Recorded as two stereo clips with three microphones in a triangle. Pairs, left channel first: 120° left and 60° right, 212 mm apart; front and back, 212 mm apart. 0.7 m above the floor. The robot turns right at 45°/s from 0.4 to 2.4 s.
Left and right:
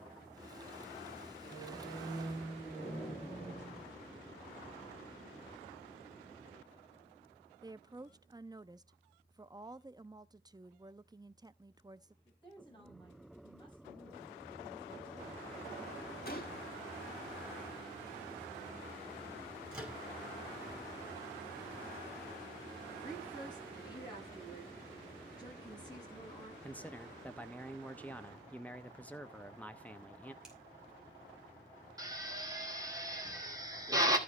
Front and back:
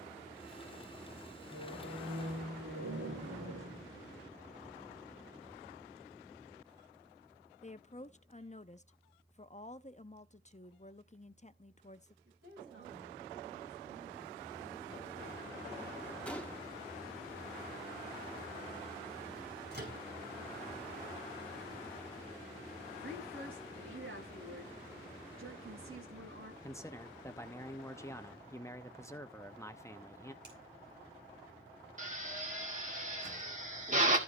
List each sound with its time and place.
1.5 s a squeak: 160° left, 9.5 m; by 3.9 s 160° right, 9.5 m
7.6 s a woman speaking: 5° right, 0.5 m
12.2 s a woman speaking: 175° right, 5.5 m
16.2 s a gunshot: 85° left, 1.4 m
19.7 s a microwave: 145° right, 5 m
23.0 s a woman speaking: 170° right, 9.5 m
26.6 s a man speaking: 50° left, 0.7 m
30.4 s a finger snap: 145° right, 5 m
32.0 s a drill: 130° right, 2 m